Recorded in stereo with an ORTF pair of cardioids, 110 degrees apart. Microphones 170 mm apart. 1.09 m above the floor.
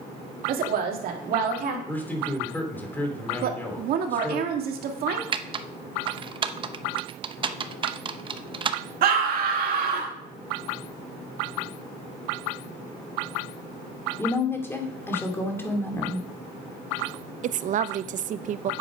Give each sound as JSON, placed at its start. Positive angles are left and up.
{"t": 0.5, "sound": "a woman speaking", "azimuth_deg": -60, "distance_m": 2.0}
{"t": 1.9, "sound": "a man speaking", "azimuth_deg": 10, "distance_m": 3.0}
{"t": 3.4, "sound": "a woman speaking", "azimuth_deg": -65, "distance_m": 1.9}
{"t": 5.3, "sound": "typing on a keyboard", "azimuth_deg": -30, "distance_m": 0.7}
{"t": 9.0, "sound": "a scream", "azimuth_deg": -65, "distance_m": 2.5}
{"t": 14.2, "sound": "a woman speaking", "azimuth_deg": 15, "distance_m": 2.5}
{"t": 17.4, "sound": "a woman speaking", "azimuth_deg": -50, "distance_m": 0.6}